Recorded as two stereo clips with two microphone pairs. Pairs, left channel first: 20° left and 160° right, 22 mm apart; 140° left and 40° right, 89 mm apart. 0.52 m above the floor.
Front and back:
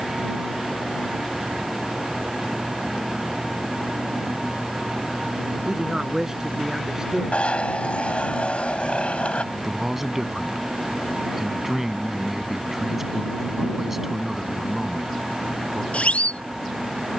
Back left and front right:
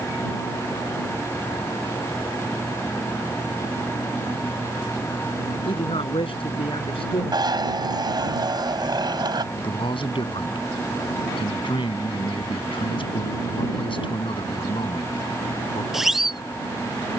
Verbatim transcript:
We do not wish to be understood. The laws are different. In a dream, you may be transported from one place to another for a moment.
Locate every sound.
5.7 s a man speaking: 135° left
7.3 s a zipper: 5° right
9.5 s a man speaking: 125° left
15.9 s a siren: 45° left